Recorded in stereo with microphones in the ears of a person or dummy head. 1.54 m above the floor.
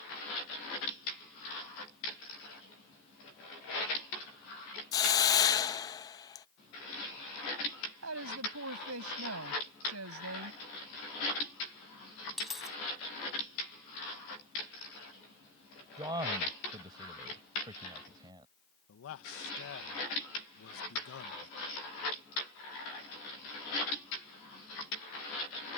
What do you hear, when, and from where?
4.9 s a hiss: 20° left (ahead or behind)
8.0 s a woman speaking: 75° right (ahead or behind)
12.4 s a dropped coin: centre (ahead or behind)
16.0 s a man speaking: 25° right (ahead or behind)
18.9 s a man speaking: 75° left (ahead or behind)